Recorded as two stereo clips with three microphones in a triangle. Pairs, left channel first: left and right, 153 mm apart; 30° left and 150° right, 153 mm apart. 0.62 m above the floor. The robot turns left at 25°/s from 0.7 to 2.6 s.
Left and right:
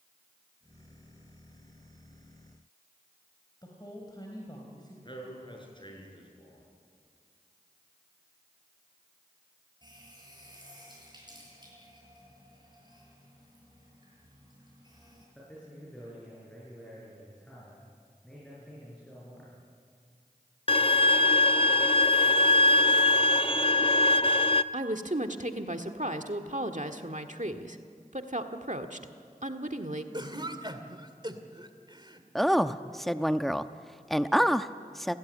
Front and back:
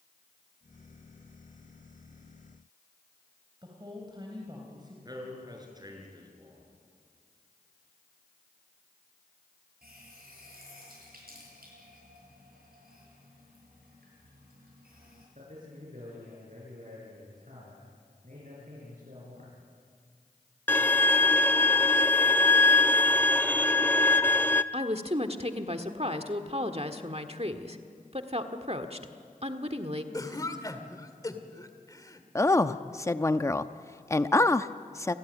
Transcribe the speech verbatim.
The whole tiny body Pip has changed his mind. Sophisticacy and regularity of his hum made the painting still more. I was too much taken by surprise to apologize for my trees, but felt reproached, unwittingly. Oh, said one girl, and ah, said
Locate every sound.
3.6 s a woman speaking: 150° left, 3.5 m
5.0 s a man speaking: 145° left, 7 m
9.8 s a running tap: 150° right, 8.5 m
15.3 s a man speaking: 175° left, 8 m
20.7 s a violin: 95° left, 0.6 m
24.7 s a woman speaking: 110° right, 1.6 m
30.1 s a cough: 35° right, 2 m
32.4 s a woman speaking: 5° left, 0.7 m